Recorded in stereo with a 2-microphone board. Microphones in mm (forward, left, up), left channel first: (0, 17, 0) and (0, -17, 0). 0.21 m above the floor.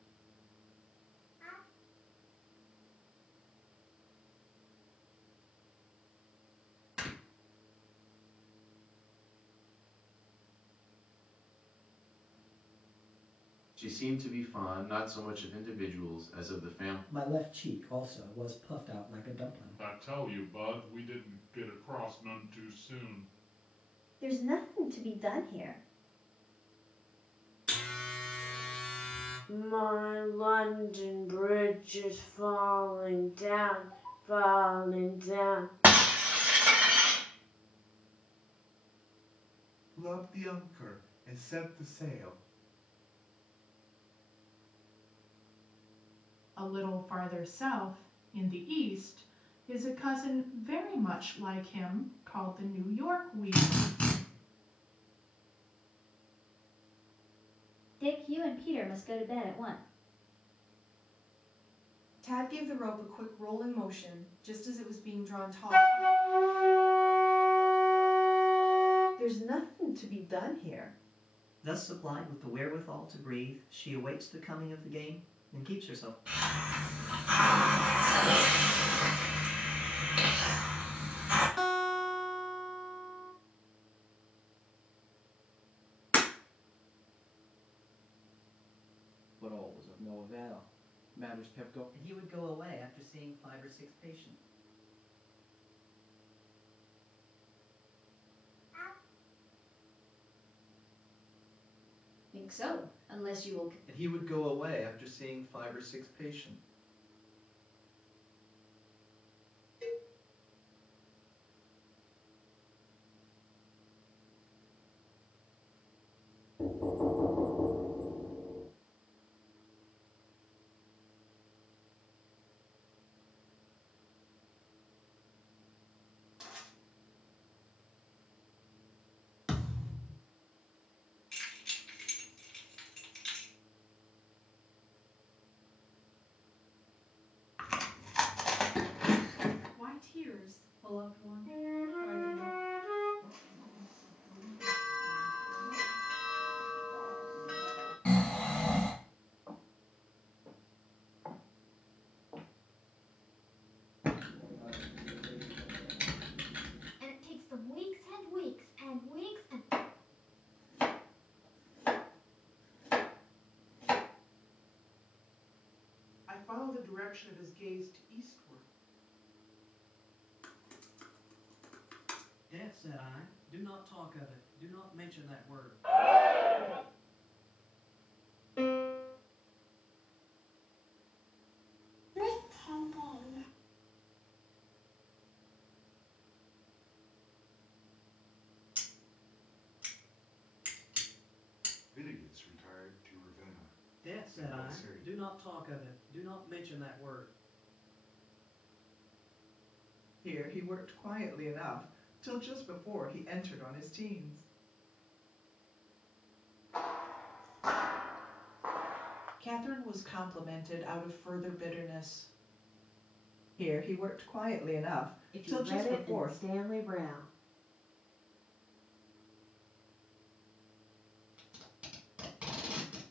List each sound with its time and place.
1.4 s a child speaking: 25° left (ahead or behind), 0.6 m
7.0 s snoring: 25° right (ahead or behind), 1.1 m
13.8 s a man speaking: 30° right (ahead or behind), 1.8 m
17.1 s a man speaking: 50° right (ahead or behind), 1.9 m
19.8 s a man speaking: 20° right (ahead or behind), 1.0 m
24.2 s a woman speaking: 40° right (ahead or behind), 1.5 m
27.7 s a buzzer: 15° left (ahead or behind), 1.2 m
29.5 s singing: 50° left (ahead or behind), 0.7 m
35.8 s breaking glass: 60° right (ahead or behind), 1.7 m
40.0 s a man speaking: 15° right (ahead or behind), 1.4 m
46.6 s a woman speaking: 15° right (ahead or behind), 1.8 m
53.5 s a drill: 50° left (ahead or behind), 1.3 m
58.0 s a woman speaking: 30° left (ahead or behind), 1.1 m
62.2 s a woman speaking: 5° left (ahead or behind), 1.1 m
65.7 s a flute: 45° left (ahead or behind), 0.9 m
69.2 s a woman speaking: 10° left (ahead or behind), 1.1 m
71.6 s a man speaking: centre (ahead or behind), 1.1 m
76.3 s a hiss: 35° right (ahead or behind), 1.4 m
81.6 s a guitar: 5° right (ahead or behind), 0.6 m
86.1 s breaking glass: 60° left (ahead or behind), 1.0 m
89.4 s a man speaking: 20° right (ahead or behind), 1.1 m
91.9 s a man speaking: 40° right (ahead or behind), 2.0 m
98.7 s a child speaking: 45° left (ahead or behind), 1.1 m
102.3 s a woman speaking: 40° right (ahead or behind), 1.5 m
103.9 s a man speaking: 15° left (ahead or behind), 1.7 m
109.8 s a cowbell: 10° right (ahead or behind), 1.7 m
116.6 s knocking: 40° left (ahead or behind), 0.8 m
126.4 s crushing: 20° right (ahead or behind), 1.4 m
129.5 s a thud: 10° right (ahead or behind), 1.0 m
131.3 s keys jangling: 15° left (ahead or behind), 1.3 m
137.6 s chewing: 10° left (ahead or behind), 0.5 m
139.8 s a woman speaking: 30° left (ahead or behind), 1.7 m
141.5 s a flute: 15° right (ahead or behind), 1.0 m
143.2 s a chime: 25° right (ahead or behind), 0.8 m
148.1 s snoring: 35° left (ahead or behind), 1.4 m
149.5 s footsteps: 65° right (ahead or behind), 1.3 m; by 152.5 s 15° right (ahead or behind), 1.1 m
154.0 s typing on a keyboard: 50° right (ahead or behind), 0.6 m
157.0 s a woman speaking: 25° right (ahead or behind), 1.3 m
159.7 s chopping: 45° left (ahead or behind), 1.2 m
166.3 s a woman speaking: 15° left (ahead or behind), 2.0 m
170.4 s typing on a keyboard: 40° left (ahead or behind), 0.6 m
172.5 s a man speaking: 15° right (ahead or behind), 1.3 m
175.8 s a shout: 45° right (ahead or behind), 1.6 m
178.6 s a piano: 65° left (ahead or behind), 0.8 m
182.2 s a child speaking: 5° right (ahead or behind), 0.8 m
188.8 s scissors: 55° right (ahead or behind), 1.7 m
191.9 s a man speaking: 25° left (ahead or behind), 1.2 m
194.0 s a man speaking: 25° right (ahead or behind), 1.5 m
200.2 s a woman speaking: 30° right (ahead or behind), 1.8 m
206.7 s footsteps: 35° left (ahead or behind), 0.9 m; by 209.3 s 75° right (ahead or behind), 0.8 m
209.4 s a woman speaking: 5° right (ahead or behind), 1.4 m
213.6 s a woman speaking: 30° left (ahead or behind), 1.1 m
215.3 s a woman speaking: 20° right (ahead or behind), 1.1 m
221.4 s tape being pulled: 40° right (ahead or behind), 1.0 m